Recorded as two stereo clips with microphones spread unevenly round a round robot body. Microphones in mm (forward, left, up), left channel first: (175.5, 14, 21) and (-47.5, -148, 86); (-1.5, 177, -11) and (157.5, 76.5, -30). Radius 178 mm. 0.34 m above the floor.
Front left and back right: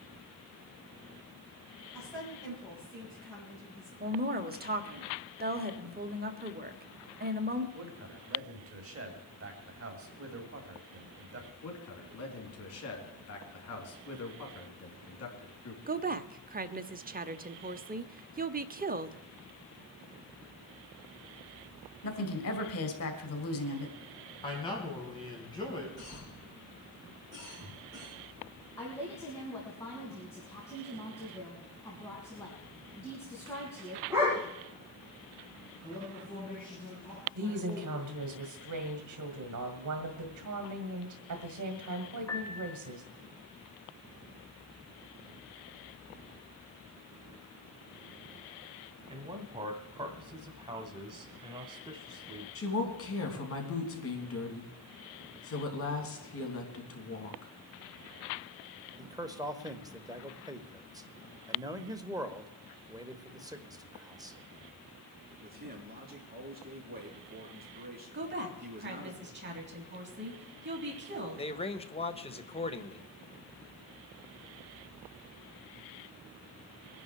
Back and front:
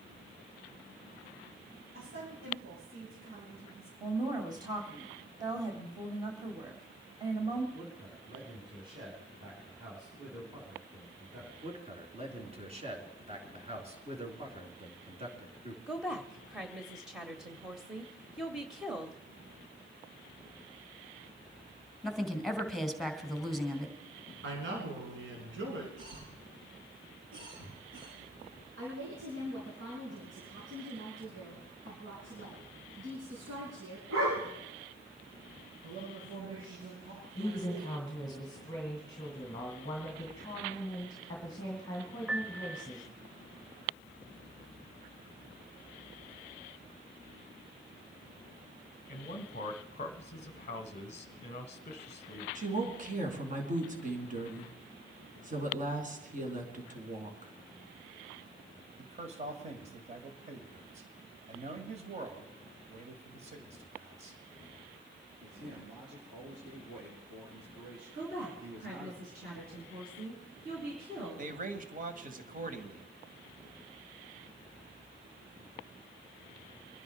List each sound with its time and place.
1.9 s a woman speaking: 40° right, 9 m
4.0 s a woman speaking: 90° right, 1.7 m
7.7 s a man speaking: 105° right, 2.5 m
11.6 s a man speaking: 20° left, 4 m
15.9 s a woman speaking: 100° right, 0.9 m
22.0 s a woman speaking: 55° left, 2.5 m
24.4 s a man speaking: 35° right, 4 m
26.0 s a cough: 65° right, 8 m
28.8 s a woman speaking: 40° right, 4 m
34.1 s a dog barking: 65° right, 7 m
35.8 s a man speaking: 35° right, 9.5 m
37.4 s a woman speaking: 130° right, 1.9 m
42.3 s a piano: 40° left, 1.4 m
49.1 s a man speaking: 130° left, 1.0 m
52.5 s a woman speaking: 10° left, 4 m
59.0 s a man speaking: 55° right, 1.6 m
65.4 s a man speaking: 85° right, 5 m
68.1 s a woman speaking: 90° right, 3.5 m
71.4 s a man speaking: 15° right, 1.6 m